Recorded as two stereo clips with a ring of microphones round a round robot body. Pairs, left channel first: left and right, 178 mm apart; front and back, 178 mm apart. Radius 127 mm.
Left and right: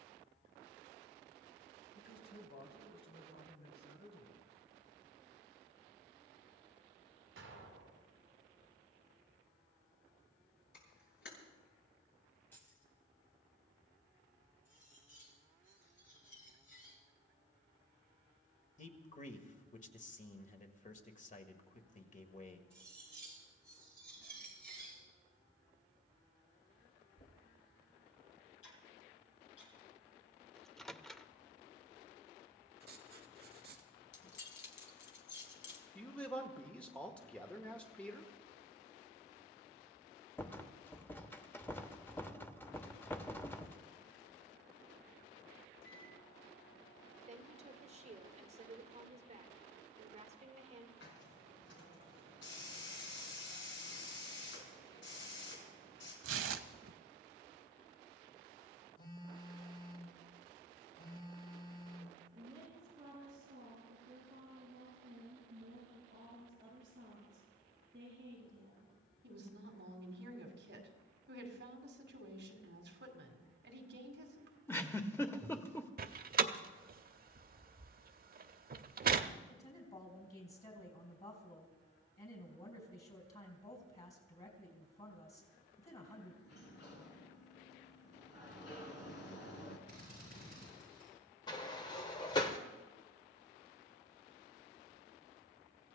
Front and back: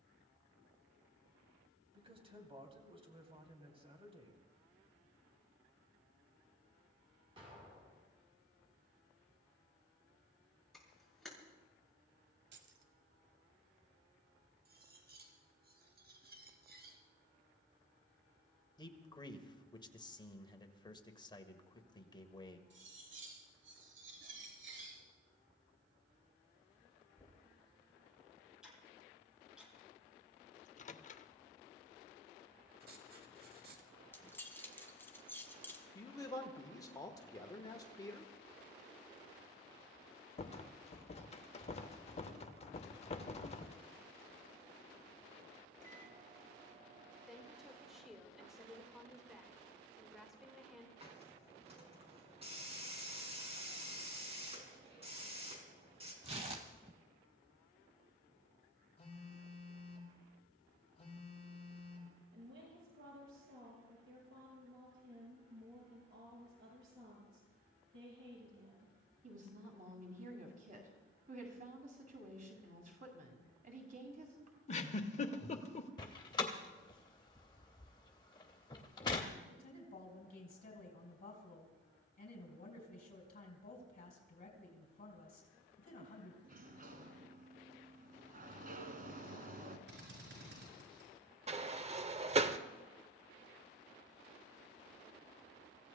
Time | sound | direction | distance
1.9 | a man speaking | 125° left | 3 m
7.4 | an explosion | 110° right | 1.7 m
10.7 | a camera shutter | 90° left | 6 m
12.5 | keys jangling | 170° left | 1.5 m
14.7 | cutlery clinking | 150° left | 3 m
18.8 | a man speaking | 60° left | 1.6 m
22.7 | cutlery clinking | 175° left | 5 m
27.2 | knocking | 80° left | 5 m
28.6 | ticking | 95° left | 9 m
30.6 | a microwave | 5° left | 0.7 m
32.8 | writing | 135° right | 0.9 m
34.1 | keys jangling | 80° left | 2.0 m
36.0 | a man speaking | 20° left | 1.0 m
40.4 | a rattle | 20° left | 1.1 m
45.8 | a microwave | 135° left | 1.8 m
47.3 | a woman speaking | 95° right | 1.4 m
51.0 | a hiss | 125° left | 3.5 m
56.2 | tearing paper | 115° right | 0.7 m
59.0 | a phone buzzing | 55° left | 8 m
62.3 | a woman speaking | 165° right | 7.5 m
69.2 | a woman speaking | 125° right | 2 m
74.7 | a giggle | 20° left | 1.2 m
76.0 | a door slam | 70° right | 0.8 m
79.5 | a woman speaking | 40° left | 4 m
86.4 | a sliding door | 140° left | 1.7 m
89.9 | a drill | 165° left | 7 m
91.5 | a sliding door | 145° left | 0.8 m